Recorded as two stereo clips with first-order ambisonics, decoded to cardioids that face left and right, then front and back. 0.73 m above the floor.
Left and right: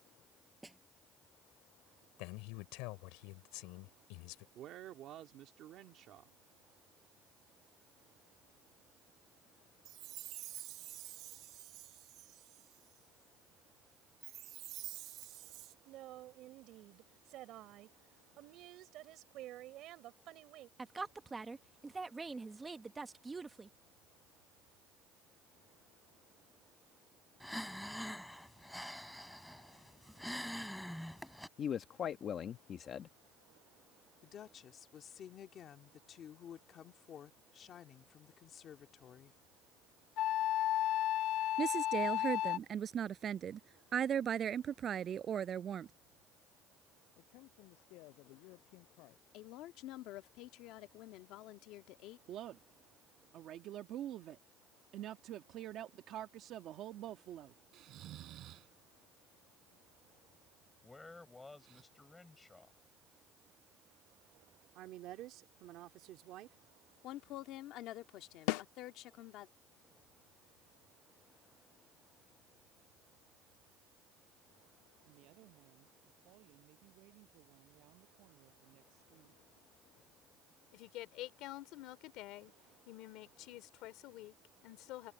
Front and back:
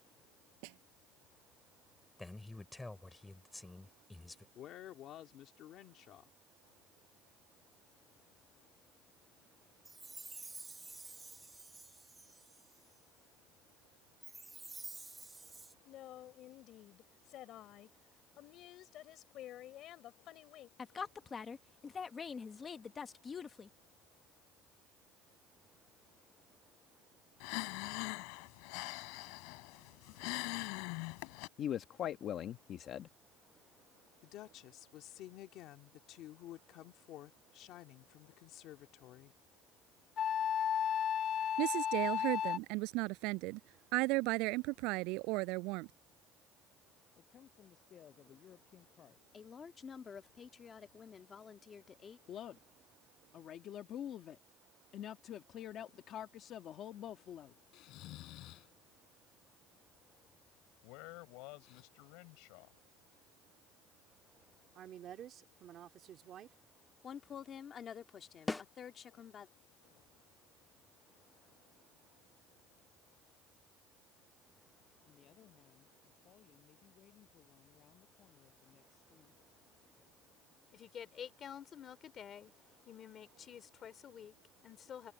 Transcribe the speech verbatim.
Then he would tell what he had seen in his... Where was Mister Renshaw? No, indeed, said I, amused at his query and the funny wink. I've got the platter, and that rain has laid the dust beautifully. He was quite willing, he said. The Duchess was seeing again the two who had come forth shining from the conservatory. Missus Dale heard them and was not offended, either by their impropriety or their warmth. It comes from the scales of a European cart. A large number of patriotic women volunteered to aid. Blood. A regular pool of it. Enough to have cleared out the carcass of a whole buffalo. Where was Mister Renshaw? Army letters from an officer's wife. One pulled him, another pushed him. A third shook him by... On the other hand, Napoleon may be waiting for one round the corner of the next street. If you get eight gallons of milk a day, you may make cheese twice a week and still have...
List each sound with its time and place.
0.6 s a snare drum: 175° right
2.2 s a man speaking: 80° left
4.5 s a man speaking: 45° right
9.8 s a chime: 105° right
15.8 s a woman speaking: 45° right
20.8 s a woman speaking: 30° right
27.4 s breathing: 5° left
31.6 s a man speaking: 40° left
34.2 s a woman speaking: 35° left
40.2 s a flute: 55° left
41.6 s a woman speaking: 155° right
47.2 s a man speaking: 60° left
49.3 s a woman speaking: 65° left
52.3 s a woman speaking: 45° right
57.7 s snoring: 40° right
60.8 s a man speaking: 10° left
64.8 s a woman speaking: 125° right
67.0 s a woman speaking: 60° left
68.5 s a snare drum: 80° left
75.0 s a woman speaking: 55° right
80.7 s a woman speaking: 60° left